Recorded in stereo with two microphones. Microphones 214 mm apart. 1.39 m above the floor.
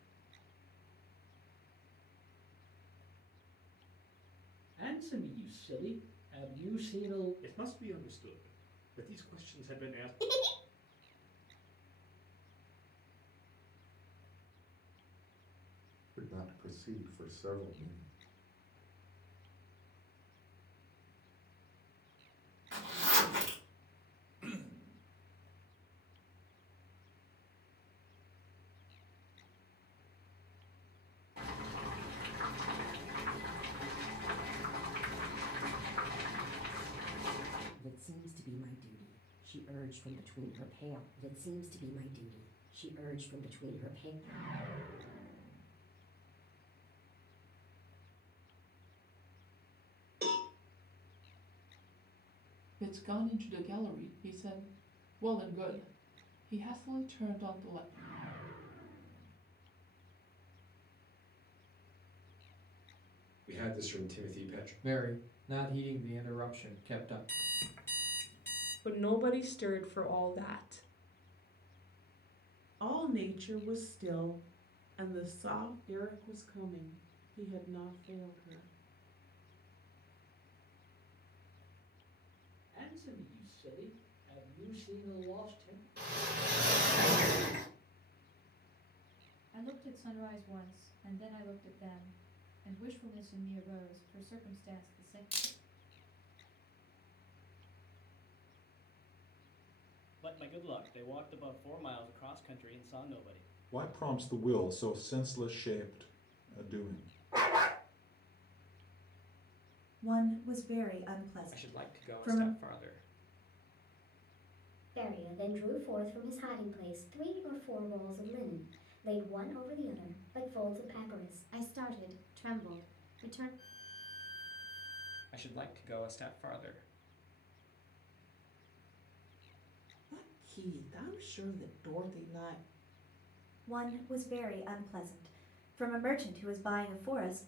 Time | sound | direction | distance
4.8 | a man speaking | 75° right (ahead or behind) | 1.5 m
7.4 | a man speaking | 80° right | 2 m
10.2 | a giggle | 15° left (ahead or behind) | 0.7 m
16.2 | a man speaking | 35° right (ahead or behind) | 1.4 m
22.7 | a zipper | 65° right (ahead or behind) | 1.8 m
24.4 | throat clearing | 5° right (ahead or behind) | 0.6 m
31.4 | boiling | 50° right (ahead or behind) | 2 m
37.8 | a woman speaking | 10° right (ahead or behind) | 0.6 m
41.2 | a woman speaking | 85° right | 1.6 m
44.2 | a whoosh | 65° right (ahead or behind) | 2 m
50.2 | a cowbell | 45° right (ahead or behind) | 2 m
52.8 | a woman speaking | 40° right (ahead or behind) | 1.1 m
57.9 | a whoosh | 85° right | 1.1 m
63.5 | a man speaking | 45° right (ahead or behind) | 1.8 m
64.8 | a man speaking | 25° right (ahead or behind) | 1.6 m
67.3 | an alarm clock | 10° left (ahead or behind) | 0.9 m
68.8 | a woman speaking | 55° left (ahead or behind) | 0.6 m
72.8 | a woman speaking | 65° right (ahead or behind) | 1.0 m
75.9 | a woman speaking | 75° right (ahead or behind) | 1.6 m
82.7 | a man speaking | 50° right (ahead or behind) | 1.9 m
86.0 | a whoosh | 50° right (ahead or behind) | 3 m
89.5 | a woman speaking | 35° right (ahead or behind) | 1.8 m
95.3 | a crack | 25° left (ahead or behind) | 1.2 m
100.2 | a man speaking | 30° left (ahead or behind) | 0.7 m
103.7 | a man speaking | 20° left (ahead or behind) | 0.6 m
107.3 | a dog barking | 20° right (ahead or behind) | 0.9 m
110.0 | a woman speaking | 85° right | 2.5 m
111.5 | a man speaking | 45° left (ahead or behind) | 0.6 m
115.0 | a woman speaking | 75° right (ahead or behind) | 2.5 m
121.5 | a woman speaking | 80° right | 0.9 m
123.6 | a violin | 25° left (ahead or behind) | 1.0 m
125.3 | a man speaking | 50° left (ahead or behind) | 0.7 m
130.1 | a woman speaking | 60° right (ahead or behind) | 1.4 m
133.7 | a woman speaking | 5° right (ahead or behind) | 0.9 m